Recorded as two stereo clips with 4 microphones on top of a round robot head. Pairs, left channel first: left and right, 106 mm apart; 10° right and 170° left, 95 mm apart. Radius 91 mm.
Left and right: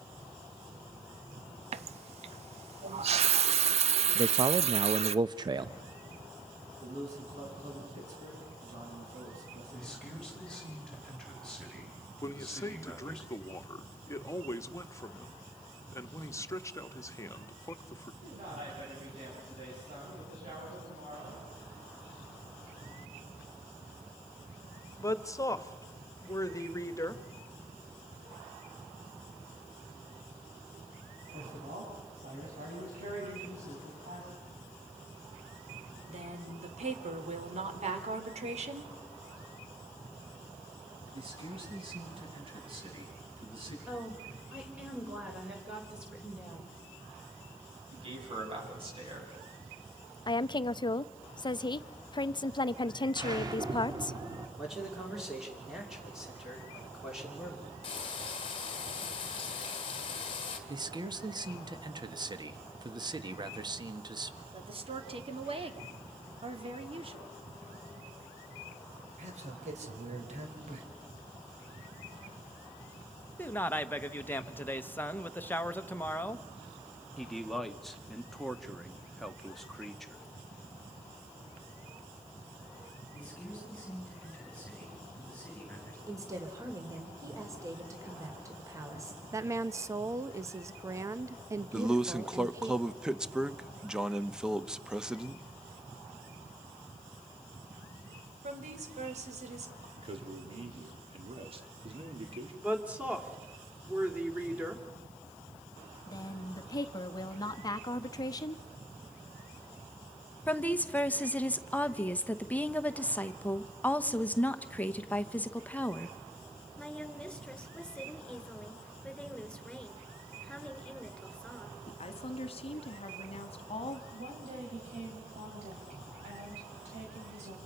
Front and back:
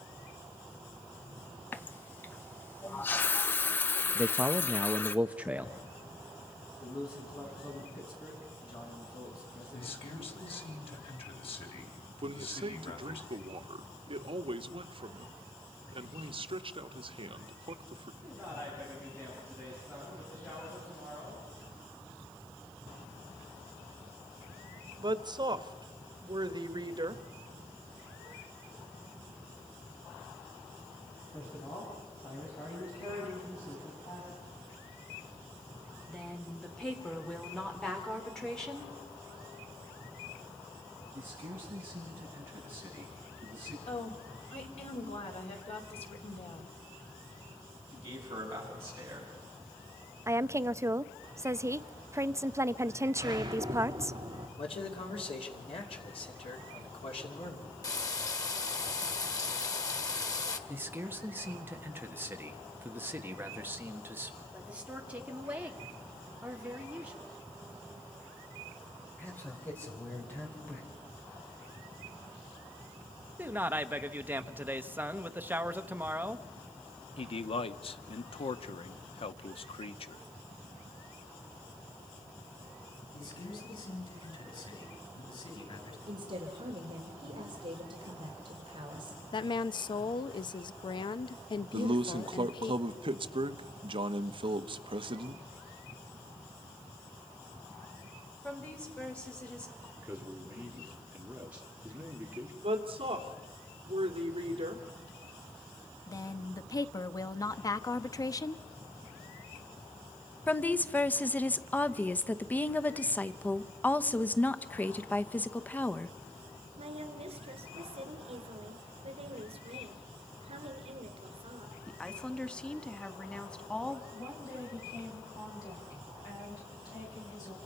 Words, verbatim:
They followed now in the wolf trail. The Lewis and Clark Club in Pittsburgh, John and Phyllis. They scarcely seemed to enter the city. When he said to drink the water, it always went from him. And when he stretched out his hand to pluck the fruit. But soft, worthy reader. First of all, Cyrus already miscarried in the pattern. Then the paper will not back arbitration? He scarcely seemed to enter the city. The city. Oh, I am glad I have got this written down. He gave her a baffled stare. I am King O'Toole, says he, Prince and Plenipotentiary of these parts. Much of the conversation naturally centered on the question word. They scarcely seemed to enter the city, for the city rather seemed to... Let the stork take him away again, or very usual. Perhaps I'll get somewhere in time. Do not, I beg of you, dampen today's sun with the showers of tomorrow. He delights in torturing helpless creature. He scarcely seemed to enter the city, the city Instead of harming him, he asked David to come back to the palace. That man's soul is as grand and beautiful. The Lewis and Clark Club of Pittsburgh, John M. Phillips, President. From these verses it is... Because we're reading and rest. There's no indication. But soft, worthy reader. Then the paper will not back arbitration? From these verses it is obvious that the being of a disciple also is not created by physical power. My young mistress was sitting easily with a loose rein, humming a little song. The Icelanders seem to have renounced all what there became on deck and taken his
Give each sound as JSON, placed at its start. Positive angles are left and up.
{"t": 1.7, "sound": "a running tap", "azimuth_deg": -80, "distance_m": 0.6}
{"t": 4.2, "sound": "a man speaking", "azimuth_deg": -120, "distance_m": 0.6}
{"t": 6.8, "sound": "a man speaking", "azimuth_deg": -60, "distance_m": 8.5}
{"t": 9.7, "sound": "a man speaking", "azimuth_deg": 5, "distance_m": 4.0}
{"t": 12.2, "sound": "a man speaking", "azimuth_deg": 150, "distance_m": 1.1}
{"t": 18.2, "sound": "a man speaking", "azimuth_deg": -80, "distance_m": 8.0}
{"t": 25.0, "sound": "a woman speaking", "azimuth_deg": 145, "distance_m": 1.4}
{"t": 31.3, "sound": "a man speaking", "azimuth_deg": -65, "distance_m": 6.0}
{"t": 36.1, "sound": "a woman speaking", "azimuth_deg": -95, "distance_m": 3.0}
{"t": 41.1, "sound": "a man speaking", "azimuth_deg": -125, "distance_m": 8.5}
{"t": 43.9, "sound": "a woman speaking", "azimuth_deg": -5, "distance_m": 4.0}
{"t": 47.9, "sound": "a man speaking", "azimuth_deg": -125, "distance_m": 7.5}
{"t": 50.3, "sound": "a woman speaking", "azimuth_deg": 120, "distance_m": 0.6}
{"t": 53.2, "sound": "a whoosh", "azimuth_deg": -140, "distance_m": 2.0}
{"t": 54.6, "sound": "a man speaking", "azimuth_deg": -5, "distance_m": 3.0}
{"t": 57.8, "sound": "frying", "azimuth_deg": 40, "distance_m": 1.7}
{"t": 60.7, "sound": "a man speaking", "azimuth_deg": -125, "distance_m": 1.5}
{"t": 64.5, "sound": "a woman speaking", "azimuth_deg": -115, "distance_m": 2.0}
{"t": 69.2, "sound": "a man speaking", "azimuth_deg": -85, "distance_m": 3.5}
{"t": 73.4, "sound": "a man speaking", "azimuth_deg": 135, "distance_m": 1.0}
{"t": 77.2, "sound": "a man speaking", "azimuth_deg": 5, "distance_m": 1.0}
{"t": 83.1, "sound": "a man speaking", "azimuth_deg": 15, "distance_m": 9.0}
{"t": 86.1, "sound": "a woman speaking", "azimuth_deg": -150, "distance_m": 3.0}
{"t": 89.3, "sound": "a woman speaking", "azimuth_deg": -30, "distance_m": 0.7}
{"t": 91.7, "sound": "a man speaking", "azimuth_deg": -175, "distance_m": 1.0}
{"t": 98.4, "sound": "a woman speaking", "azimuth_deg": -90, "distance_m": 3.0}
{"t": 100.0, "sound": "a man speaking", "azimuth_deg": -115, "distance_m": 2.0}
{"t": 102.6, "sound": "a woman speaking", "azimuth_deg": -165, "distance_m": 3.0}
{"t": 106.1, "sound": "a woman speaking", "azimuth_deg": 40, "distance_m": 1.1}
{"t": 110.5, "sound": "a woman speaking", "azimuth_deg": 40, "distance_m": 0.9}
{"t": 116.8, "sound": "a woman speaking", "azimuth_deg": 175, "distance_m": 3.0}
{"t": 121.9, "sound": "a woman speaking", "azimuth_deg": 70, "distance_m": 1.5}
{"t": 124.1, "sound": "a woman speaking", "azimuth_deg": -70, "distance_m": 6.5}